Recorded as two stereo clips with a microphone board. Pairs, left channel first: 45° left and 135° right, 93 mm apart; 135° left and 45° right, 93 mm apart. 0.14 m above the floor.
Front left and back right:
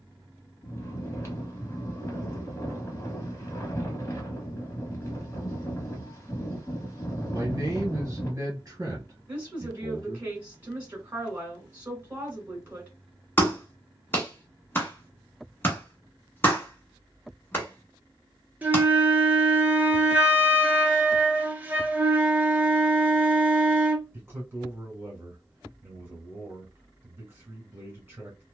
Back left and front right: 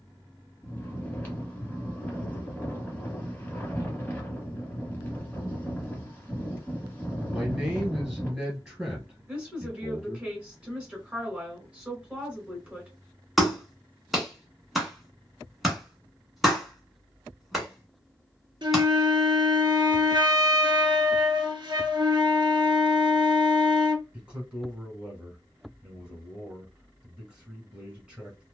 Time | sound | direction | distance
0.6 | snoring | 75° left | 1.2 m
7.3 | a man speaking | 120° right | 1.9 m
9.3 | a woman speaking | 100° right | 1.5 m
13.4 | a clap | 40° left | 1.0 m
18.6 | a flute | 65° right | 0.6 m
24.1 | a man speaking | 105° right | 1.5 m